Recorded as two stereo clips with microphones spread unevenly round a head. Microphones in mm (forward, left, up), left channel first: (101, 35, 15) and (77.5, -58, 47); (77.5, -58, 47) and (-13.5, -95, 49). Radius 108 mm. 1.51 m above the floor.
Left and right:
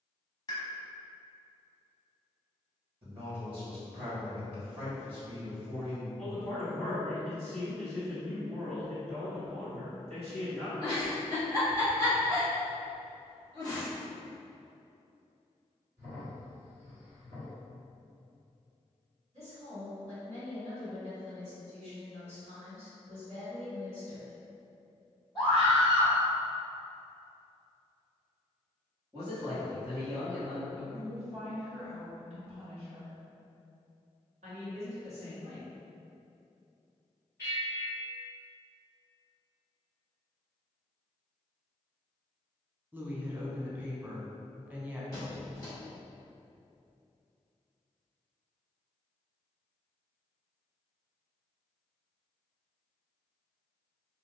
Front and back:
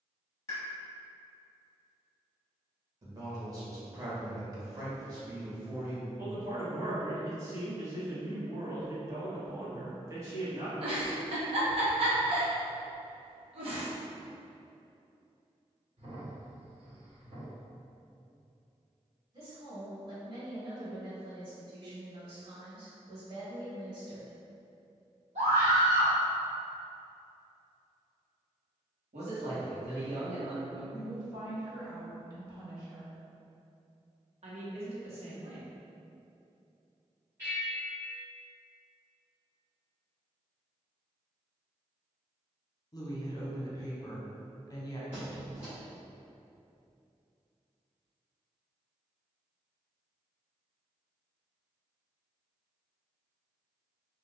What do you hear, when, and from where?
0.5 s a pop: 40° left, 1.0 m
3.0 s a man speaking: 110° right, 1.2 m
6.2 s a man speaking: 105° right, 1.2 m
10.8 s a giggle: 155° right, 0.6 m
16.0 s a crack: 135° right, 1.5 m
19.3 s a woman speaking: 125° right, 1.7 m
25.4 s a scream: 175° left, 1.5 m
29.1 s a man speaking: 170° right, 1.1 m
30.8 s a woman speaking: 105° right, 1.0 m
34.4 s a man speaking: 140° right, 1.2 m
37.4 s a bell: 165° left, 1.3 m
42.9 s a woman speaking: 30° right, 0.9 m
45.1 s a squeak: 150° left, 0.8 m